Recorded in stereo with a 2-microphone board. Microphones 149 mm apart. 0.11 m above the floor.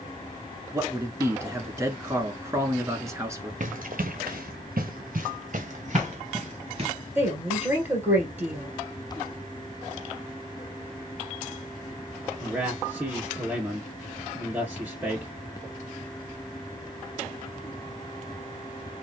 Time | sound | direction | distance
0.7 | a man speaking | 20° right (ahead or behind) | 1.1 m
3.6 | running footsteps | 60° right (ahead or behind) | 0.9 m
7.2 | a woman speaking | 15° right (ahead or behind) | 2.5 m
12.4 | a man speaking | 15° right (ahead or behind) | 1.8 m